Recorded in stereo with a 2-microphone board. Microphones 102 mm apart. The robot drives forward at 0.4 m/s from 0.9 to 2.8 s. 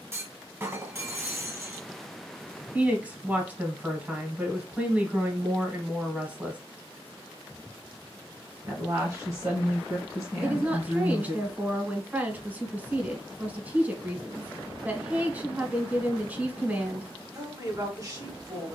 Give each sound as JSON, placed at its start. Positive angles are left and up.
{"t": 0.1, "sound": "a clunk", "side_deg": -25, "distance_m": 0.6}
{"t": 2.7, "sound": "a woman speaking", "side_deg": -15, "distance_m": 1.0}
{"t": 8.7, "sound": "a woman speaking", "side_deg": -35, "distance_m": 1.3}
{"t": 10.4, "sound": "a woman speaking", "side_deg": -20, "distance_m": 1.0}
{"t": 17.3, "sound": "a woman speaking", "side_deg": -35, "distance_m": 2.0}